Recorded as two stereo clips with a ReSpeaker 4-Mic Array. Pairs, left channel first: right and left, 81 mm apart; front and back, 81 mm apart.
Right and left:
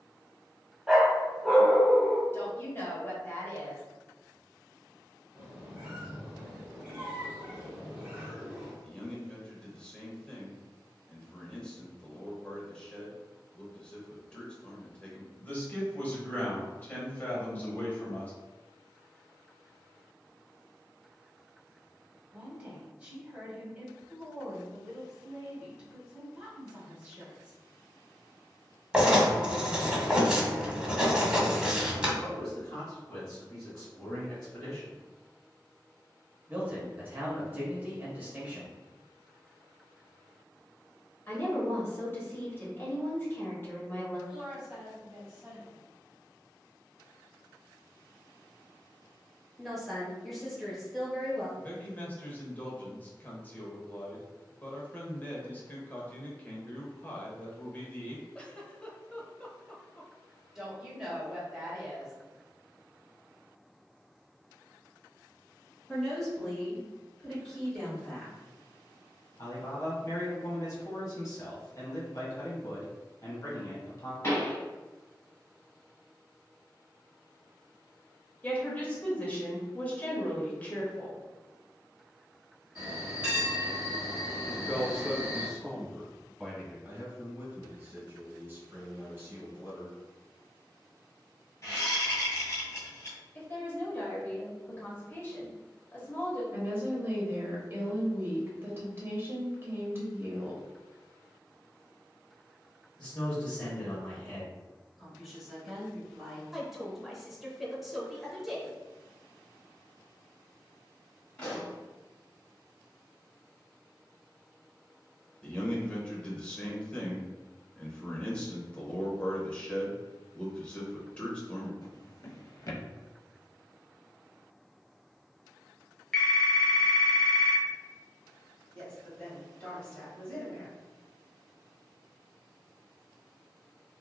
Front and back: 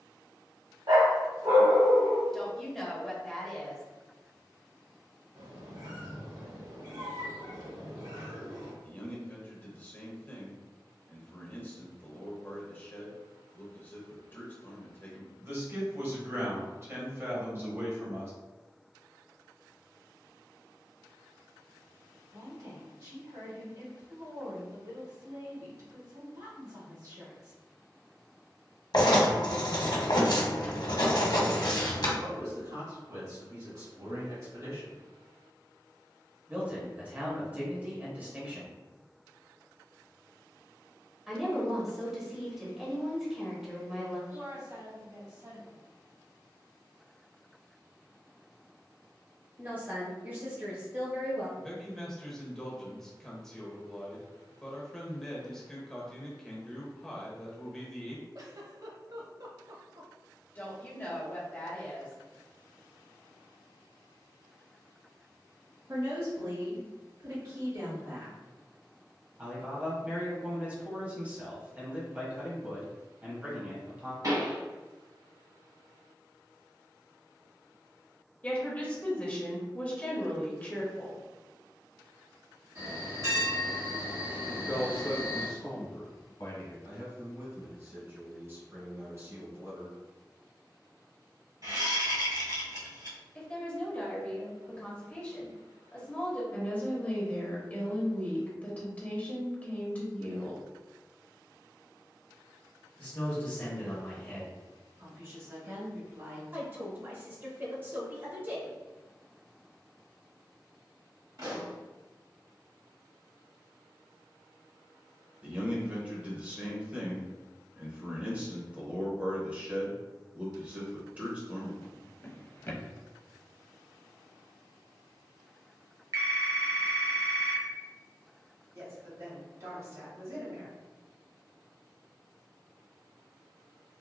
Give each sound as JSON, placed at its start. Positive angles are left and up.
{"t": 0.9, "sound": "a dog barking", "azimuth_deg": 170, "distance_m": 0.6}
{"t": 2.3, "sound": "a woman speaking", "azimuth_deg": -80, "distance_m": 1.0}
{"t": 5.3, "sound": "a squeak", "azimuth_deg": 160, "distance_m": 1.2}
{"t": 8.8, "sound": "a man speaking", "azimuth_deg": -30, "distance_m": 0.9}
{"t": 15.4, "sound": "a man speaking", "azimuth_deg": -145, "distance_m": 1.2}
{"t": 22.3, "sound": "a woman speaking", "azimuth_deg": 160, "distance_m": 1.7}
{"t": 28.9, "sound": "writing", "azimuth_deg": 15, "distance_m": 0.9}
{"t": 32.2, "sound": "a man speaking", "azimuth_deg": -165, "distance_m": 2.0}
{"t": 36.5, "sound": "a man speaking", "azimuth_deg": 135, "distance_m": 1.0}
{"t": 41.3, "sound": "a woman speaking", "azimuth_deg": -100, "distance_m": 1.3}
{"t": 44.3, "sound": "a woman speaking", "azimuth_deg": 170, "distance_m": 1.9}
{"t": 49.6, "sound": "a woman speaking", "azimuth_deg": 180, "distance_m": 1.2}
{"t": 51.6, "sound": "a man speaking", "azimuth_deg": -75, "distance_m": 0.8}
{"t": 58.4, "sound": "a giggle", "azimuth_deg": -160, "distance_m": 0.6}
{"t": 60.5, "sound": "a woman speaking", "azimuth_deg": 15, "distance_m": 1.5}
{"t": 65.9, "sound": "a woman speaking", "azimuth_deg": -165, "distance_m": 1.9}
{"t": 69.4, "sound": "a man speaking", "azimuth_deg": -115, "distance_m": 1.4}
{"t": 74.2, "sound": "a pop", "azimuth_deg": -145, "distance_m": 1.9}
{"t": 78.4, "sound": "a woman speaking", "azimuth_deg": -50, "distance_m": 1.0}
{"t": 82.8, "sound": "a bell", "azimuth_deg": 160, "distance_m": 2.0}
{"t": 84.5, "sound": "a man speaking", "azimuth_deg": 0, "distance_m": 1.3}
{"t": 86.8, "sound": "a man speaking", "azimuth_deg": 140, "distance_m": 1.8}
{"t": 91.6, "sound": "a whoosh", "azimuth_deg": -140, "distance_m": 1.6}
{"t": 93.3, "sound": "a woman speaking", "azimuth_deg": -60, "distance_m": 1.2}
{"t": 96.5, "sound": "a woman speaking", "azimuth_deg": 55, "distance_m": 1.0}
{"t": 103.0, "sound": "a man speaking", "azimuth_deg": -35, "distance_m": 1.0}
{"t": 105.0, "sound": "a woman speaking", "azimuth_deg": 180, "distance_m": 1.2}
{"t": 106.5, "sound": "a woman speaking", "azimuth_deg": 175, "distance_m": 0.9}
{"t": 111.4, "sound": "a pop", "azimuth_deg": -160, "distance_m": 1.9}
{"t": 115.4, "sound": "a man speaking", "azimuth_deg": -140, "distance_m": 0.9}
{"t": 121.8, "sound": "a drawer", "azimuth_deg": -55, "distance_m": 0.6}
{"t": 126.1, "sound": "a phone ringing", "azimuth_deg": -170, "distance_m": 0.7}
{"t": 128.7, "sound": "a woman speaking", "azimuth_deg": -160, "distance_m": 1.7}